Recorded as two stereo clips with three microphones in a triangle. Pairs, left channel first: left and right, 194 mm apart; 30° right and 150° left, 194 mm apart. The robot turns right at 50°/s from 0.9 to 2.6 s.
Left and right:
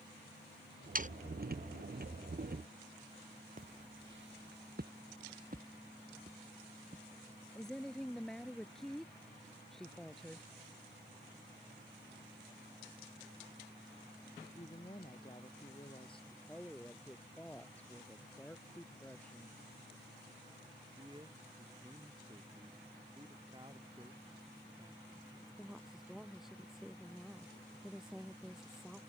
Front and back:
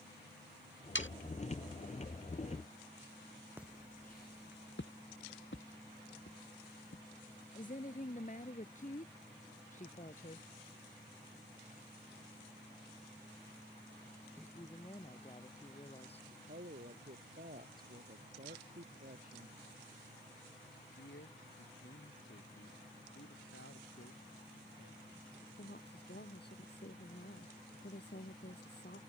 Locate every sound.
0.9 s sawing: 45° right; by 1.1 s 40° right
3.6 s footsteps: 130° right; by 7.1 s 40° right
7.5 s a woman speaking: straight ahead
14.6 s a woman speaking: 25° left
16.3 s a woman speaking: 170° left
21.0 s a man speaking: 25° right
25.4 s a woman speaking: 5° right